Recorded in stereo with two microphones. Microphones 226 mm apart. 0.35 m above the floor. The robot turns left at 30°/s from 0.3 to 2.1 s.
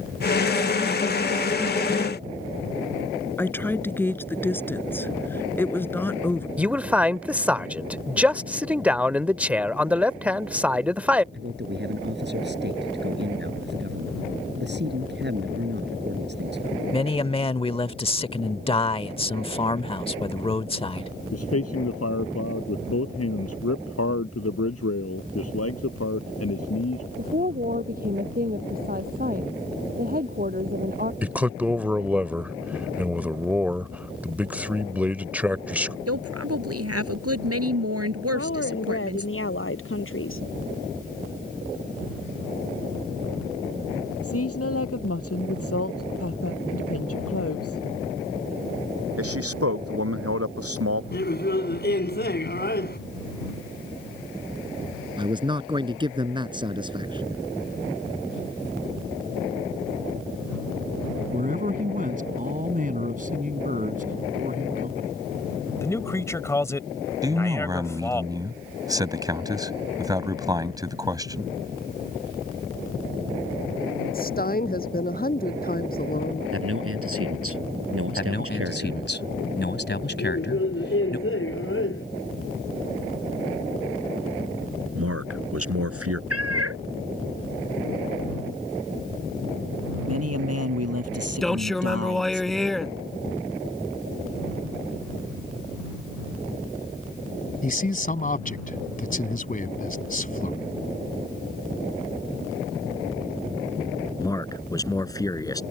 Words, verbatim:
I tried to gauge the distance. It was not over. You will find the sergeant just sitting down in the chair on the left-hand side of the fire. I vote that we have an officer of state to go in and out with the government. The seat and cabinet are not the ordinance things here. Many a man we left to sicken and die at some farmhouse by the roadside. Is facing the fire cloud with both hands gripped hard to the bridge rail, his legs apart and his knees. Before war became a thing of precise science, the headquarters of an army. It clicked over a lever, and with a roar, the big three-bladed tractor. You'll probably have a good many more and worse Power disappointments in the Allied countries. Season a leg of mutton with salt, pepper, and a pinch of cloves. As she spoke, the woman held up a small... It was really the end thing, all right? I was not going to give them that satisfaction. Wherever he went, all manner of singing birds bore him company. The new creature calls it Do you Niagara know where I'm leading you? Said the Countess, without replying to the question. Stein has been a hundred times alone. Had no antecedents. No established no antecedents. No established character. No. Mark was more fearful. Many a man we left to see. Don't you remember why you're here? He sees some object that's in his way of business floating. Mark was more furious.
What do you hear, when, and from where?
3.4 s a woman speaking: 10° left (ahead or behind)
6.6 s a man speaking: 5° right (ahead or behind)
11.3 s a man speaking: 45° right (ahead or behind)
16.9 s a man speaking: 25° left (ahead or behind)
21.3 s a man speaking: 80° left
27.2 s a woman speaking: 40° right (ahead or behind)
31.2 s a man speaking: 5° right (ahead or behind)
36.1 s a woman speaking: 80° right
38.3 s a woman speaking: 60° left (ahead or behind)
44.2 s a woman speaking: 75° left (ahead or behind)
49.2 s a man speaking: 75° right (ahead or behind)
51.1 s a man speaking: 45° left (ahead or behind)
55.2 s a man speaking: 20° right (ahead or behind)
61.3 s a man speaking: 35° right (ahead or behind)
65.8 s a man speaking: 10° left (ahead or behind)
67.2 s a man speaking: 15° right (ahead or behind)
74.1 s a woman speaking: 40° left (ahead or behind)
76.5 s a man speaking: 65° right (ahead or behind)
78.2 s a man speaking: 50° left (ahead or behind)
80.2 s a man speaking: 60° left (ahead or behind)
85.0 s a man speaking: 75° right (ahead or behind)
86.3 s a cat meowing: 75° right (ahead or behind)
90.1 s a man speaking: 85° right
91.4 s a man speaking: centre (ahead or behind)
97.6 s a man speaking: 35° left (ahead or behind)
104.2 s a man speaking: 15° left (ahead or behind)